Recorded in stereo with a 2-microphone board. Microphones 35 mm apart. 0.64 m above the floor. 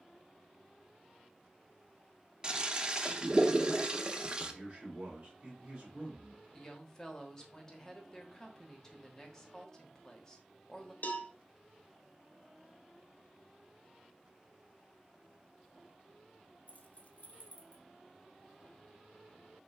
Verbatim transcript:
Here she was, in his room. The young fellows went ahead of their company to the next halting place, or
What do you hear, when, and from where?
2.4 s a toilet flushing: 20° right (ahead or behind), 0.5 m
4.4 s a man speaking: 25° right (ahead or behind), 1.9 m
6.5 s a woman speaking: 20° left (ahead or behind), 1.1 m
11.0 s a cowbell: 50° left (ahead or behind), 0.6 m
16.7 s keys jangling: 45° left (ahead or behind), 0.6 m